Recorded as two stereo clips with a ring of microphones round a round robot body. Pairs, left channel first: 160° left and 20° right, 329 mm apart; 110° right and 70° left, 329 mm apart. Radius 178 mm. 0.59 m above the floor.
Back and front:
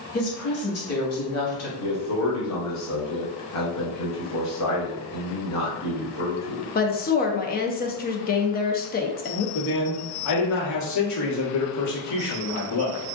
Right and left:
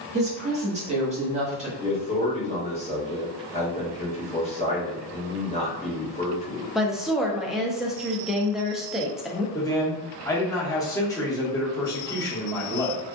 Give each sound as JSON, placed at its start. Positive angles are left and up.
{"t": 0.1, "sound": "a woman speaking", "azimuth_deg": 135, "distance_m": 1.4}
{"t": 1.8, "sound": "a man speaking", "azimuth_deg": 180, "distance_m": 1.5}
{"t": 6.8, "sound": "a woman speaking", "azimuth_deg": 155, "distance_m": 0.6}
{"t": 9.6, "sound": "a man speaking", "azimuth_deg": 170, "distance_m": 1.3}